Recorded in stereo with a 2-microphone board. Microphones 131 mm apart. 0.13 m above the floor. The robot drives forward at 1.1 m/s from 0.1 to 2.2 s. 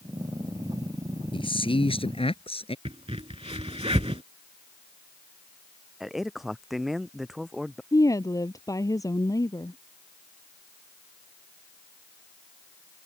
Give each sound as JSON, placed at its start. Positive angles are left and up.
{"t": 1.3, "sound": "a man speaking", "side_deg": 40}
{"t": 2.9, "sound": "a crack", "side_deg": -50}
{"t": 6.0, "sound": "a man speaking", "side_deg": 0}
{"t": 7.9, "sound": "a woman speaking", "side_deg": 25}